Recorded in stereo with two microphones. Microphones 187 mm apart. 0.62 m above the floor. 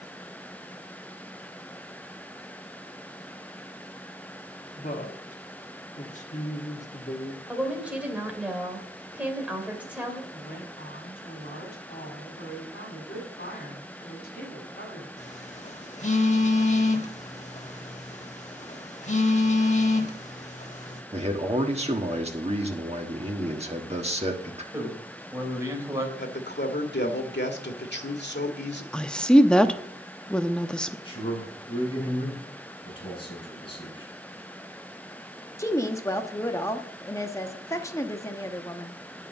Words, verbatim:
The experience the day A woman she did not know came and offered to tell her. went on to a large hall where they found a good fire and a table covered in We had already surmised the reason why the Indians had thus set a trap. Whether the intellect had the clever devil guessed at the truth so easily. I see that with another smile. Sure, we're giving you a tall soldier this week. She means well through it all and is as affectionate as any other woman.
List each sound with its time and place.
4.8 s a woman speaking: 40° left (ahead or behind), 1.3 m
7.5 s a woman speaking: 5° right (ahead or behind), 2.5 m
10.3 s a woman speaking: 60° left (ahead or behind), 5 m
15.2 s a phone buzzing: 40° left (ahead or behind), 1.3 m
21.1 s a man speaking: 35° right (ahead or behind), 1.4 m
24.7 s a man speaking: 15° right (ahead or behind), 3.5 m
26.2 s a man speaking: 70° left (ahead or behind), 1.5 m
28.9 s a woman speaking: 5° left (ahead or behind), 0.6 m
31.1 s a man speaking: 30° left (ahead or behind), 7 m
35.6 s a woman speaking: 15° left (ahead or behind), 0.9 m